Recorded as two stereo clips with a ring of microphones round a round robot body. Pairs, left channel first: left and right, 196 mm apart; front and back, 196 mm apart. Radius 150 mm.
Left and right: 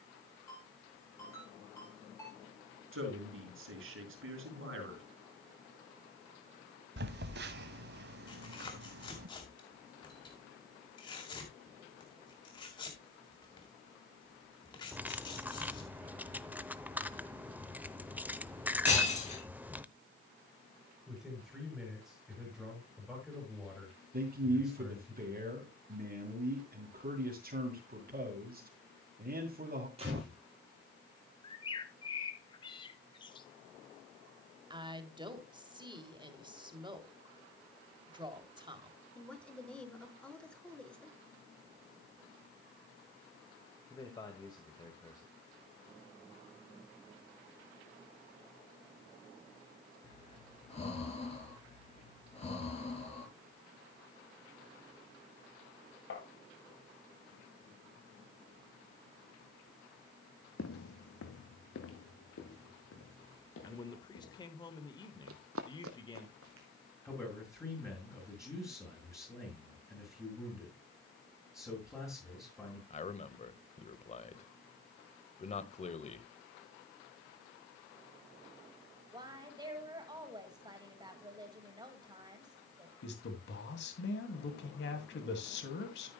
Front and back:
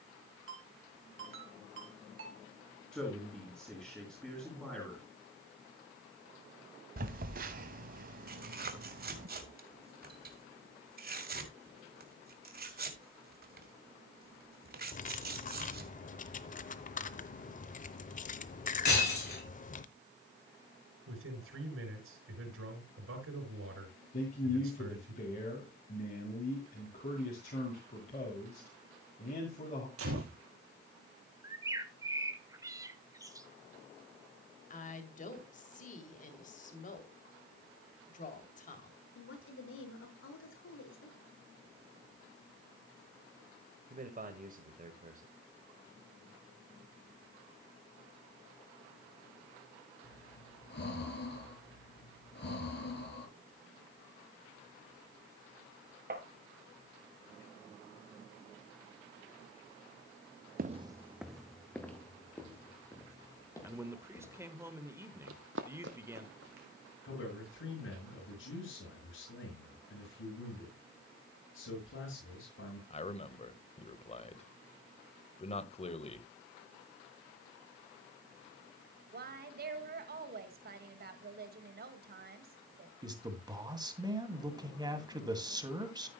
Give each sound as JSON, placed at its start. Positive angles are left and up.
{"t": 0.5, "sound": "a ringtone", "azimuth_deg": 170, "distance_m": 4.0}
{"t": 2.9, "sound": "a man speaking", "azimuth_deg": -90, "distance_m": 4.5}
{"t": 7.0, "sound": "a phone buzzing", "azimuth_deg": -130, "distance_m": 0.8}
{"t": 8.3, "sound": "tearing paper", "azimuth_deg": 155, "distance_m": 2.5}
{"t": 14.9, "sound": "cutlery clinking", "azimuth_deg": -10, "distance_m": 0.8}
{"t": 18.9, "sound": "breaking glass", "azimuth_deg": 35, "distance_m": 5.0}
{"t": 21.1, "sound": "a man speaking", "azimuth_deg": 180, "distance_m": 4.5}
{"t": 24.1, "sound": "a man speaking", "azimuth_deg": -55, "distance_m": 2.5}
{"t": 30.0, "sound": "a gunshot", "azimuth_deg": -160, "distance_m": 2.5}
{"t": 31.4, "sound": "a bird", "azimuth_deg": 125, "distance_m": 1.2}
{"t": 34.7, "sound": "a woman speaking", "azimuth_deg": -30, "distance_m": 2.0}
{"t": 39.1, "sound": "a woman speaking", "azimuth_deg": 5, "distance_m": 4.0}
{"t": 43.9, "sound": "a man speaking", "azimuth_deg": 155, "distance_m": 1.5}
{"t": 50.0, "sound": "breathing", "azimuth_deg": 30, "distance_m": 3.0}
{"t": 56.1, "sound": "tapping", "azimuth_deg": 140, "distance_m": 1.7}
{"t": 60.6, "sound": "footsteps", "azimuth_deg": 135, "distance_m": 0.6}
{"t": 63.6, "sound": "a man speaking", "azimuth_deg": 120, "distance_m": 1.2}
{"t": 65.3, "sound": "running footsteps", "azimuth_deg": -135, "distance_m": 0.6}
{"t": 67.0, "sound": "a man speaking", "azimuth_deg": 15, "distance_m": 6.0}
{"t": 72.9, "sound": "a man speaking", "azimuth_deg": 45, "distance_m": 1.4}
{"t": 79.1, "sound": "a woman speaking", "azimuth_deg": -155, "distance_m": 1.7}
{"t": 83.0, "sound": "a man speaking", "azimuth_deg": 110, "distance_m": 2.5}